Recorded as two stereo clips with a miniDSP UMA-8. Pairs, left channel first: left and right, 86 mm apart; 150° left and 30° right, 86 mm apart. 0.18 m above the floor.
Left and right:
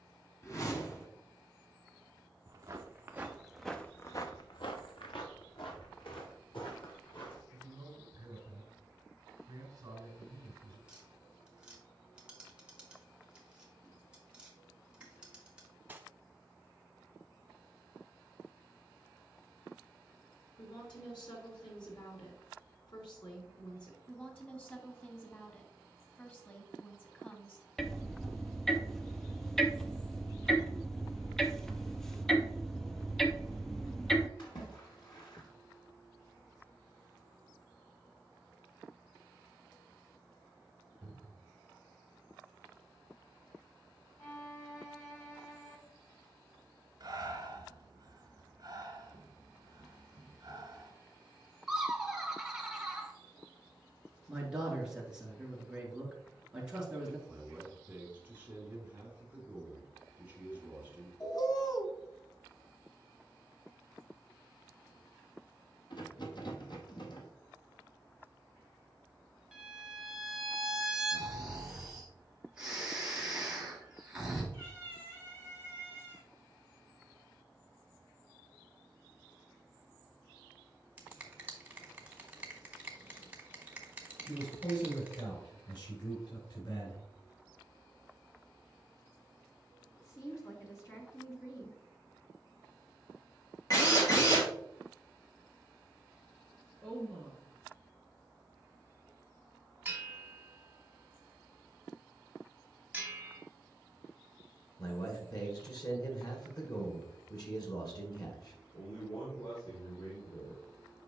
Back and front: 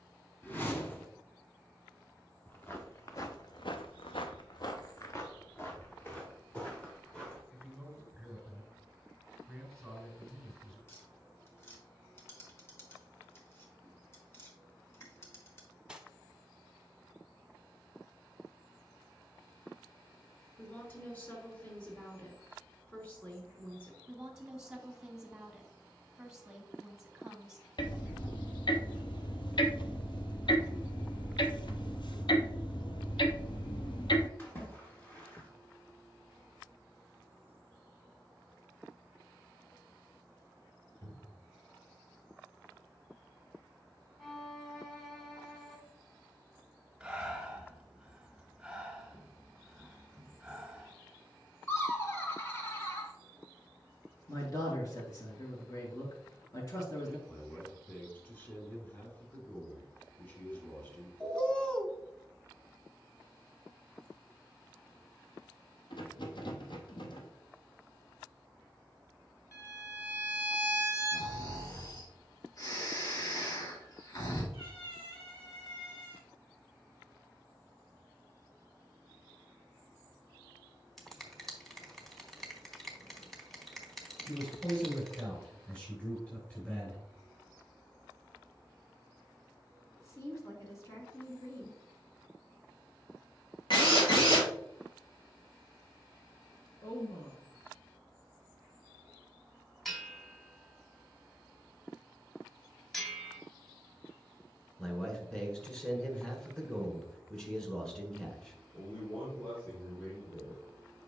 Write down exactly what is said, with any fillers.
We want to know several things about it. Firstly, whence it comes. My daughter, said the senator with a grave look. I trust there was no... My wife begged to send him half of the gold, which he has lost in... He was poisoned with gout as she drooped up to bed. Seems like a distracting dream. Oh my. My wife begs to send him half of the gold, which he has lost in cash. Only one blessing remains there.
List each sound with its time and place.
0.4 s a whoosh: 105° left, 1.2 m
2.5 s footsteps: 145° right, 1.5 m; by 7.4 s 75° left, 3 m
7.5 s a man speaking: 125° right, 3 m
10.9 s tapping: 160° right, 1.9 m
15.9 s cutlery clinking: 95° right, 0.6 m
20.6 s a woman speaking: 85° left, 2.5 m
24.1 s a woman speaking: 45° left, 1.6 m
27.8 s ticking: 175° left, 0.7 m
34.4 s a splash: 90° left, 2.5 m
41.0 s a cupboard door: 160° right, 3.5 m
44.2 s a violin: 70° left, 1.2 m
47.0 s breathing: 110° right, 2.5 m
51.7 s laughter: 170° right, 1.6 m
54.3 s a man speaking: 170° right, 2 m
57.3 s a man speaking: 150° right, 1.9 m
61.2 s a bird: 75° left, 1.0 m
65.9 s a rattle: 120° left, 1.0 m
69.5 s a violin: 5° right, 1.5 m
71.1 s snoring: 170° right, 2 m
74.5 s a cat meowing: 160° left, 3.5 m
81.0 s a finger snap: 130° right, 1.5 m
84.2 s a man speaking: 75° left, 3.5 m
90.0 s a woman speaking: 120° left, 1.9 m
93.7 s a drill: 135° left, 2.5 m
96.8 s a woman speaking: straight behind, 2 m
99.8 s a bell: 130° right, 1.8 m
104.8 s a man speaking: 70° left, 1.8 m
108.7 s a man speaking: 90° left, 3 m